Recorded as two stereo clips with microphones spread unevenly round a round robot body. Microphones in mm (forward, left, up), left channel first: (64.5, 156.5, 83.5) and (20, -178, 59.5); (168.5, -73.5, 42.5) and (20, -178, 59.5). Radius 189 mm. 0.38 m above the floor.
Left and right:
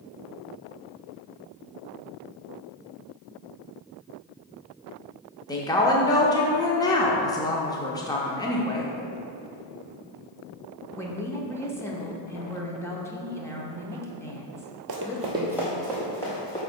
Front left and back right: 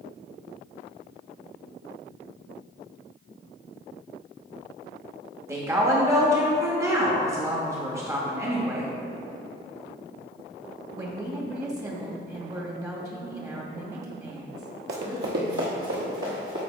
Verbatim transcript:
Think I'll indulge in one now, as long as we're stopping anyway. When we had reassembled and were indulging in our mimic dance,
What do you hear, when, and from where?
5.5 s a woman speaking: 155° left, 0.8 m
10.9 s a woman speaking: 165° left, 0.9 m
14.9 s running footsteps: 145° right, 0.6 m; by 16.6 s 160° left, 2 m